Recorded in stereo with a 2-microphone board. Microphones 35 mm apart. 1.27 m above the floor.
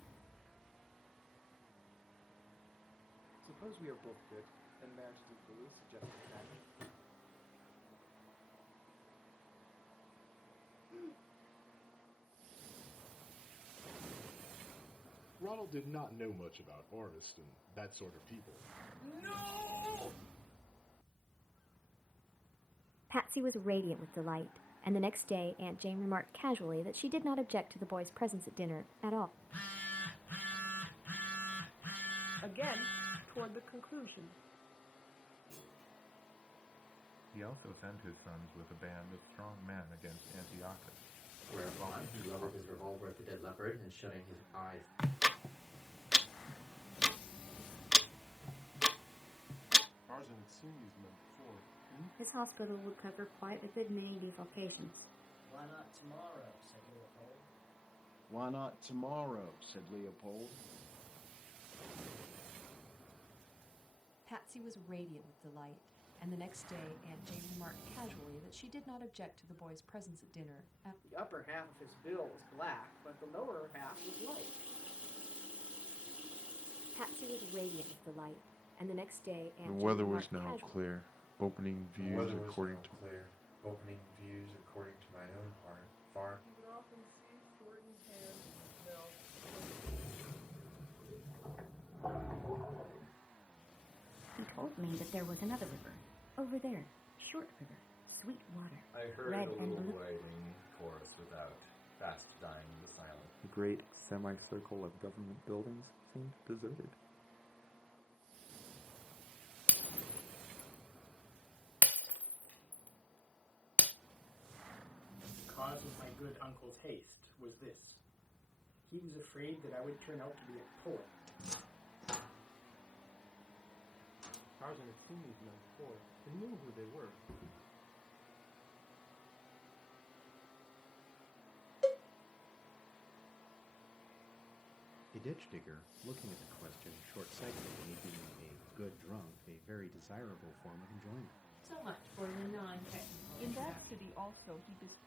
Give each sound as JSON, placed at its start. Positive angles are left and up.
{"t": 3.4, "sound": "a man speaking", "side_deg": -50, "distance_m": 1.4}
{"t": 6.0, "sound": "a drawer", "side_deg": -25, "distance_m": 5.5}
{"t": 10.9, "sound": "throat clearing", "side_deg": -25, "distance_m": 6.5}
{"t": 15.4, "sound": "a man speaking", "side_deg": 35, "distance_m": 1.3}
{"t": 19.0, "sound": "a shout", "side_deg": 85, "distance_m": 6.0}
{"t": 23.1, "sound": "a woman speaking", "side_deg": -60, "distance_m": 0.6}
{"t": 29.4, "sound": "a phone buzzing", "side_deg": 45, "distance_m": 3.0}
{"t": 32.4, "sound": "a woman speaking", "side_deg": 55, "distance_m": 1.2}
{"t": 35.5, "sound": "a clunk", "side_deg": 0, "distance_m": 4.0}
{"t": 37.3, "sound": "a man speaking", "side_deg": -50, "distance_m": 0.9}
{"t": 41.5, "sound": "a man speaking", "side_deg": 0, "distance_m": 3.0}
{"t": 45.0, "sound": "ticking", "side_deg": 5, "distance_m": 0.8}
{"t": 50.1, "sound": "a man speaking", "side_deg": 25, "distance_m": 1.5}
{"t": 52.2, "sound": "a woman speaking", "side_deg": -70, "distance_m": 1.2}
{"t": 55.5, "sound": "a man speaking", "side_deg": -15, "distance_m": 7.5}
{"t": 58.3, "sound": "a man speaking", "side_deg": -30, "distance_m": 1.1}
{"t": 64.3, "sound": "a woman speaking", "side_deg": 15, "distance_m": 1.2}
{"t": 71.0, "sound": "a man speaking", "side_deg": 90, "distance_m": 3.0}
{"t": 73.7, "sound": "a running tap", "side_deg": -30, "distance_m": 2.5}
{"t": 76.9, "sound": "a woman speaking", "side_deg": -70, "distance_m": 1.0}
{"t": 79.7, "sound": "a man speaking", "side_deg": -40, "distance_m": 0.6}
{"t": 82.0, "sound": "a man speaking", "side_deg": -20, "distance_m": 7.0}
{"t": 86.5, "sound": "a woman speaking", "side_deg": -50, "distance_m": 2.5}
{"t": 89.8, "sound": "a splash", "side_deg": -10, "distance_m": 4.5}
{"t": 94.4, "sound": "a woman speaking", "side_deg": -55, "distance_m": 0.9}
{"t": 98.9, "sound": "a man speaking", "side_deg": 80, "distance_m": 4.0}
{"t": 103.4, "sound": "a man speaking", "side_deg": -75, "distance_m": 0.7}
{"t": 109.7, "sound": "breaking glass", "side_deg": 40, "distance_m": 0.9}
{"t": 115.4, "sound": "a man speaking", "side_deg": 80, "distance_m": 6.0}
{"t": 121.3, "sound": "a cupboard door", "side_deg": 20, "distance_m": 1.3}
{"t": 124.6, "sound": "a man speaking", "side_deg": 35, "distance_m": 1.7}
{"t": 127.3, "sound": "a thud", "side_deg": 65, "distance_m": 4.0}
{"t": 131.8, "sound": "a cowbell", "side_deg": 10, "distance_m": 0.9}
{"t": 135.1, "sound": "a man speaking", "side_deg": 5, "distance_m": 0.8}
{"t": 141.6, "sound": "a woman speaking", "side_deg": 5, "distance_m": 5.0}
{"t": 143.4, "sound": "a woman speaking", "side_deg": -45, "distance_m": 0.9}